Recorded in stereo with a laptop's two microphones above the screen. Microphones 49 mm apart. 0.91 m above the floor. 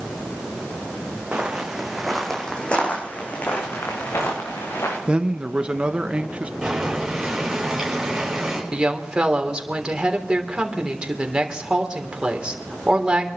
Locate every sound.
1.3 s footsteps: 20° right (ahead or behind), 3 m; by 5.0 s 70° left (ahead or behind), 4.5 m
5.1 s a man speaking: 25° right (ahead or behind), 0.9 m
6.6 s boiling: 10° right (ahead or behind), 5.5 m
8.7 s a woman speaking: 20° right (ahead or behind), 3.5 m